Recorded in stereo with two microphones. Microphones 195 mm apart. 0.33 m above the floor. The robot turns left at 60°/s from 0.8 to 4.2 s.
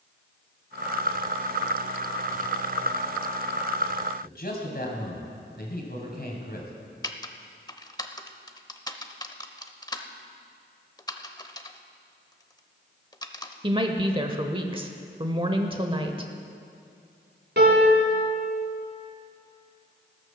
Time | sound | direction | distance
4.2 | a man speaking | 55° left (ahead or behind) | 2.5 m
7.0 | typing on a keyboard | 20° left (ahead or behind) | 0.7 m
13.6 | a woman speaking | 25° right (ahead or behind) | 0.9 m
17.6 | a piano | 60° right (ahead or behind) | 3 m